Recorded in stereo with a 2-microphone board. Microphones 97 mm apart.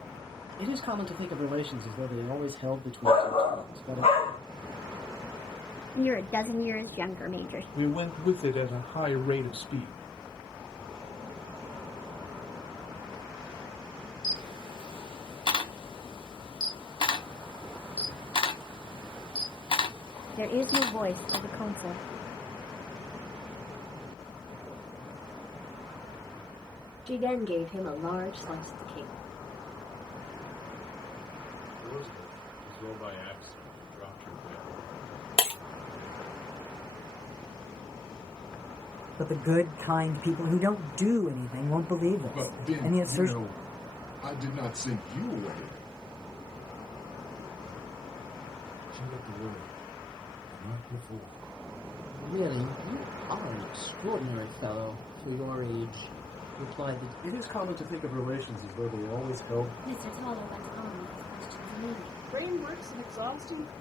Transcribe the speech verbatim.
It is common to think of relations as though they are always held between two twins, but it, you're a dozen years younger, Major. We went with it at a high rate of speed. There is no voice of the council. She then gave him a large slice of the cake. Elizabeth, as though by accident, dropped her plate. But the good, kind people who don't do anything won't believe us. But Ben, Any assertion- you know, I did not send you away. She got the word. Not before. Really, you are an extraordinary fellow for your age, replied the... It is common to think of relations as though they always held... Mister Toller went on with his questions immediately. Brain works an exhausting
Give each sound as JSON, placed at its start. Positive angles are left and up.
{"t": 0.6, "sound": "a man speaking", "side_deg": -60, "distance_m": 1.1}
{"t": 3.0, "sound": "a shout", "side_deg": 75, "distance_m": 1.3}
{"t": 6.0, "sound": "a woman speaking", "side_deg": 20, "distance_m": 0.5}
{"t": 7.8, "sound": "a man speaking", "side_deg": 75, "distance_m": 1.2}
{"t": 14.2, "sound": "a camera shutter", "side_deg": 60, "distance_m": 0.9}
{"t": 20.4, "sound": "a woman speaking", "side_deg": 15, "distance_m": 0.5}
{"t": 27.1, "sound": "a woman speaking", "side_deg": 10, "distance_m": 2.5}
{"t": 31.8, "sound": "a man speaking", "side_deg": 15, "distance_m": 2.5}
{"t": 35.4, "sound": "breaking glass", "side_deg": 75, "distance_m": 0.7}
{"t": 39.2, "sound": "a man speaking", "side_deg": -25, "distance_m": 0.6}
{"t": 42.3, "sound": "a man speaking", "side_deg": 10, "distance_m": 2.5}
{"t": 48.9, "sound": "a man speaking", "side_deg": -50, "distance_m": 1.3}
{"t": 52.1, "sound": "a woman speaking", "side_deg": -45, "distance_m": 0.8}
{"t": 57.2, "sound": "a man speaking", "side_deg": 30, "distance_m": 1.9}
{"t": 59.9, "sound": "a woman speaking", "side_deg": 65, "distance_m": 1.2}
{"t": 62.3, "sound": "a woman speaking", "side_deg": -35, "distance_m": 1.0}